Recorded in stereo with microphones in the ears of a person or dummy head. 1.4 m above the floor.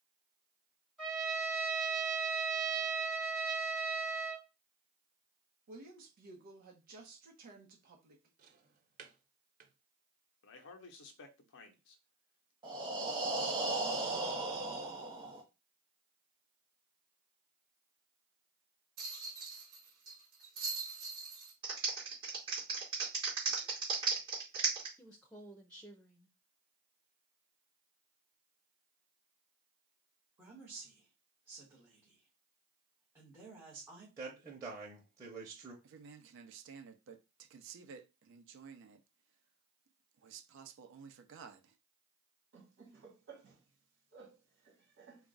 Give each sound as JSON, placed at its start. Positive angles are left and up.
{"t": 1.0, "sound": "a trumpet", "side_deg": -5, "distance_m": 2.5}
{"t": 5.7, "sound": "a woman speaking", "side_deg": -50, "distance_m": 1.0}
{"t": 8.4, "sound": "a drawer", "side_deg": -45, "distance_m": 1.0}
{"t": 10.4, "sound": "a man speaking", "side_deg": 65, "distance_m": 0.8}
{"t": 12.6, "sound": "breathing", "side_deg": -25, "distance_m": 0.8}
{"t": 19.0, "sound": "a rattle", "side_deg": -55, "distance_m": 1.7}
{"t": 21.6, "sound": "a clap", "side_deg": -25, "distance_m": 2.5}
{"t": 25.0, "sound": "a woman speaking", "side_deg": 5, "distance_m": 0.5}
{"t": 30.4, "sound": "a woman speaking", "side_deg": -15, "distance_m": 1.7}
{"t": 34.2, "sound": "a man speaking", "side_deg": -15, "distance_m": 0.8}
{"t": 35.8, "sound": "a man speaking", "side_deg": -70, "distance_m": 0.7}
{"t": 42.5, "sound": "laughter", "side_deg": -60, "distance_m": 1.8}